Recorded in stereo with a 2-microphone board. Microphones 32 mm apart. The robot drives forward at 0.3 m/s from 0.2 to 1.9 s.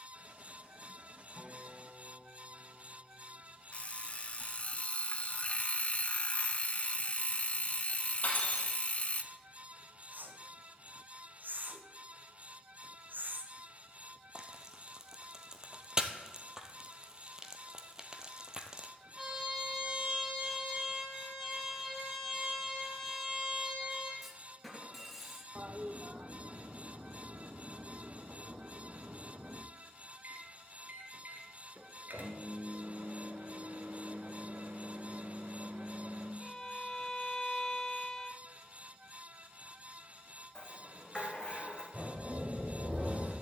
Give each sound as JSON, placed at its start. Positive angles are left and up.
{"t": 1.4, "sound": "a guitar", "side_deg": -10, "distance_m": 3.0}
{"t": 3.7, "sound": "an alarm clock", "side_deg": 40, "distance_m": 0.6}
{"t": 8.2, "sound": "cutlery clinking", "side_deg": 45, "distance_m": 3.0}
{"t": 10.1, "sound": "a whoosh", "side_deg": -70, "distance_m": 1.4}
{"t": 14.3, "sound": "frying", "side_deg": -20, "distance_m": 1.1}
{"t": 19.2, "sound": "a trumpet", "side_deg": -15, "distance_m": 5.0}
{"t": 24.2, "sound": "a clunk", "side_deg": 0, "distance_m": 2.0}
{"t": 25.6, "sound": "a toilet flushing", "side_deg": -50, "distance_m": 1.1}
{"t": 30.2, "sound": "a microwave", "side_deg": -60, "distance_m": 2.0}
{"t": 36.4, "sound": "a violin", "side_deg": 20, "distance_m": 0.5}
{"t": 40.5, "sound": "a rattle", "side_deg": 15, "distance_m": 3.0}
{"t": 41.9, "sound": "a zipper", "side_deg": -50, "distance_m": 5.0}